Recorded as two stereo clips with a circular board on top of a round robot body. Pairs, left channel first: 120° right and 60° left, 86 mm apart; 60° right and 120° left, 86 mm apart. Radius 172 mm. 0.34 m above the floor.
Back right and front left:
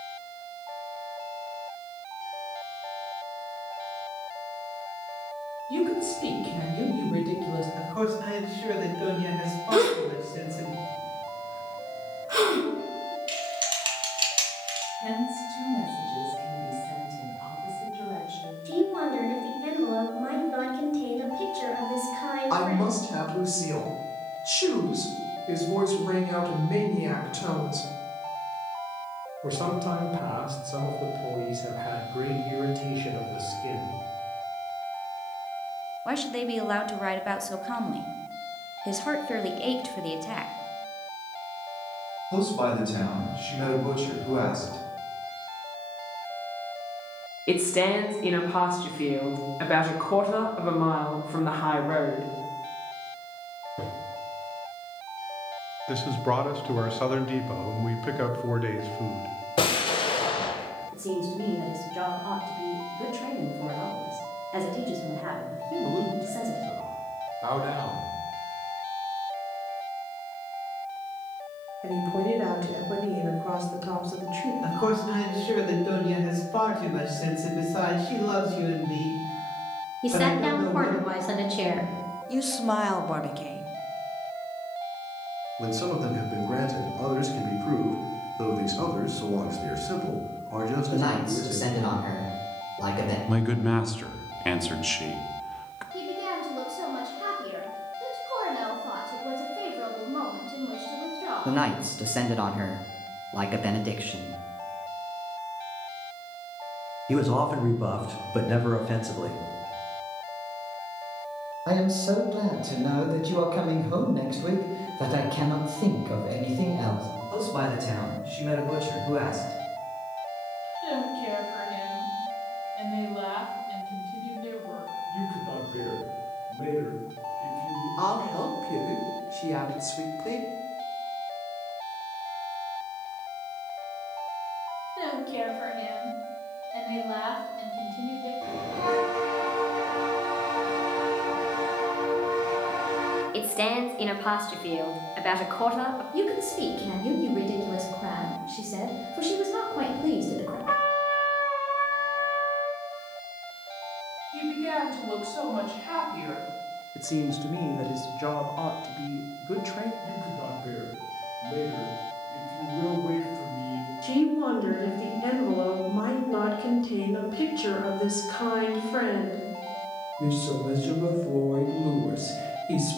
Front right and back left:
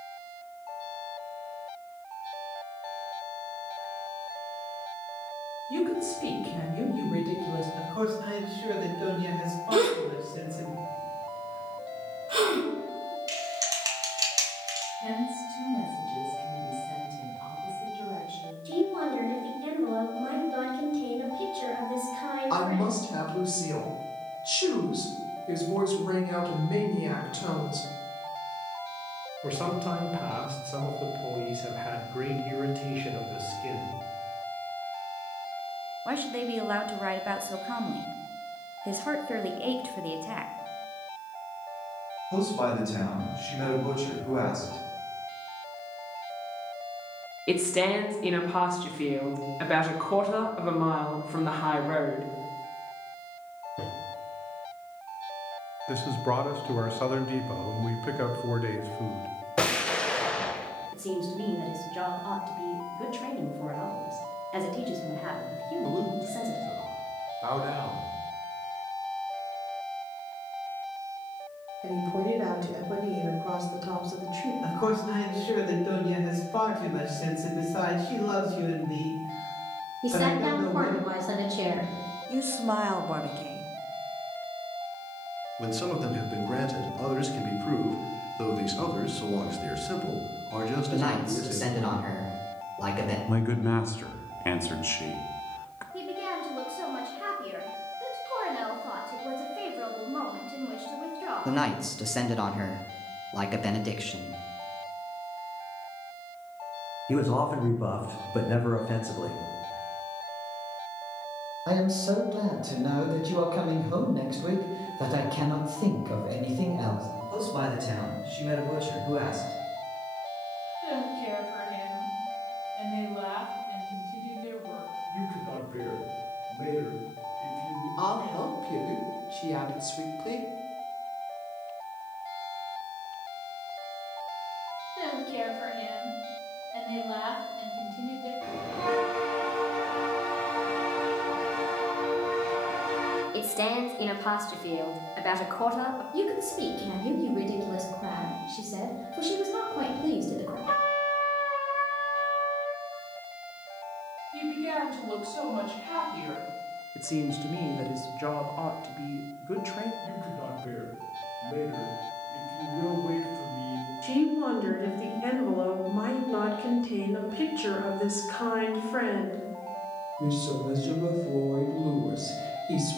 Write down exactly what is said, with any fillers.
You can speak, can you, you ridiculous... Of course, I am sure that Doña has far too much sense and... Hence, two messages can be sent in opposite directions. Do you wonder if the envelope might not contain a picture of this kind? I must have Lucille. Choose. His voice rang out in maniac tones. For some time past, some of the ponies have had great irritation of the skin. Why should they be allowed to ride about so calmly? His heart fairly ached for the attack. Close by the town, she met a butcher who asked, "It stands in a pasture field about a quarter of a mile from the high road." This has brought us to our southern depot, and we pick up four days' food. It seems to me that his job ought to be good training for a novelist, as it teaches him to have a human to sensitive. Bow down. And he pointed out to Eponine across the tops of the tree. Of course, I am sure that Doña has far too much sense, and besides, she loves you and me. He but sat down cornerwise on a chair. You smile, Barbicane. When some of them have been granted, others can be proved, though these others, so long as they are simple, are just... The knights descended on her, like a vet. "My good master," answered she. He began to look so much happier that Coronel thought it was a favorable moment in which to withdraw. The knights descended on her, like a benediction. He was often rebuffed, but never offensively. "I am so glad to know that you are coming home next week that I cannot think of anything else." Close by the town, she met a butcher who asked, "I don't care for him." And they laughed and continued their work. "You could not bear it. Later, if you..." "I'll help you," she added sweetly. "I don't care for him." And they laughed and continued their work. "It stands in a pasture field, about a quarter of..." "You can speak, can you, you ridiculous crab," she said, for she was not quite pleased at the crab. He began to look so much happier. It seems to me that his job ought to be good training. "You could not bear it. Later, if you will wait for me..." She wondered if the envelope might not contain a picture of this kind friend. "Miss Elizabeth Lloyd Lewis. He's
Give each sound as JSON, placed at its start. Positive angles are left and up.
{"t": 5.7, "sound": "a woman speaking", "azimuth_deg": -105, "distance_m": 2.5}
{"t": 7.8, "sound": "a man speaking", "azimuth_deg": 120, "distance_m": 3.0}
{"t": 9.7, "sound": "a gasp", "azimuth_deg": 110, "distance_m": 1.7}
{"t": 13.3, "sound": "typing on a keyboard", "azimuth_deg": 80, "distance_m": 1.4}
{"t": 15.0, "sound": "a woman speaking", "azimuth_deg": -70, "distance_m": 3.5}
{"t": 18.6, "sound": "a woman speaking", "azimuth_deg": 115, "distance_m": 2.5}
{"t": 22.5, "sound": "a woman speaking", "azimuth_deg": -75, "distance_m": 2.5}
{"t": 29.4, "sound": "a man speaking", "azimuth_deg": 50, "distance_m": 1.5}
{"t": 36.0, "sound": "a woman speaking", "azimuth_deg": 160, "distance_m": 0.9}
{"t": 42.3, "sound": "a man speaking", "azimuth_deg": -105, "distance_m": 3.0}
{"t": 47.5, "sound": "a woman speaking", "azimuth_deg": -135, "distance_m": 1.2}
{"t": 53.8, "sound": "footsteps", "azimuth_deg": -75, "distance_m": 1.6}
{"t": 55.9, "sound": "a man speaking", "azimuth_deg": -55, "distance_m": 0.9}
{"t": 59.6, "sound": "an explosion", "azimuth_deg": -140, "distance_m": 0.5}
{"t": 60.9, "sound": "a woman speaking", "azimuth_deg": 25, "distance_m": 1.6}
{"t": 65.8, "sound": "a man speaking", "azimuth_deg": 85, "distance_m": 1.4}
{"t": 71.8, "sound": "a woman speaking", "azimuth_deg": 105, "distance_m": 1.9}
{"t": 74.6, "sound": "a man speaking", "azimuth_deg": -90, "distance_m": 3.5}
{"t": 80.0, "sound": "a woman speaking", "azimuth_deg": 145, "distance_m": 1.2}
{"t": 82.3, "sound": "a woman speaking", "azimuth_deg": 150, "distance_m": 0.9}
{"t": 85.6, "sound": "a man speaking", "azimuth_deg": 30, "distance_m": 1.3}
{"t": 90.9, "sound": "a man speaking", "azimuth_deg": -125, "distance_m": 1.8}
{"t": 93.3, "sound": "a man speaking", "azimuth_deg": -35, "distance_m": 0.9}
{"t": 95.9, "sound": "a woman speaking", "azimuth_deg": 55, "distance_m": 1.4}
{"t": 101.5, "sound": "a man speaking", "azimuth_deg": 20, "distance_m": 0.8}
{"t": 107.1, "sound": "a man speaking", "azimuth_deg": -25, "distance_m": 1.0}
{"t": 111.7, "sound": "a man speaking", "azimuth_deg": 90, "distance_m": 2.0}
{"t": 117.3, "sound": "a man speaking", "azimuth_deg": 125, "distance_m": 3.0}
{"t": 120.6, "sound": "a woman speaking", "azimuth_deg": -100, "distance_m": 3.0}
{"t": 125.1, "sound": "a man speaking", "azimuth_deg": -105, "distance_m": 3.0}
{"t": 128.0, "sound": "a woman speaking", "azimuth_deg": -70, "distance_m": 1.6}
{"t": 135.0, "sound": "a woman speaking", "azimuth_deg": -85, "distance_m": 2.0}
{"t": 138.4, "sound": "a bell", "azimuth_deg": 25, "distance_m": 1.6}
{"t": 143.3, "sound": "a woman speaking", "azimuth_deg": -55, "distance_m": 1.1}
{"t": 146.1, "sound": "a woman speaking", "azimuth_deg": 110, "distance_m": 1.9}
{"t": 150.7, "sound": "a trumpet", "azimuth_deg": -60, "distance_m": 1.2}
{"t": 154.3, "sound": "a woman speaking", "azimuth_deg": 120, "distance_m": 3.0}
{"t": 156.9, "sound": "a woman speaking", "azimuth_deg": -100, "distance_m": 1.0}
{"t": 160.0, "sound": "a man speaking", "azimuth_deg": -90, "distance_m": 1.8}
{"t": 164.0, "sound": "a woman speaking", "azimuth_deg": -115, "distance_m": 1.9}
{"t": 170.2, "sound": "a woman speaking", "azimuth_deg": 120, "distance_m": 2.0}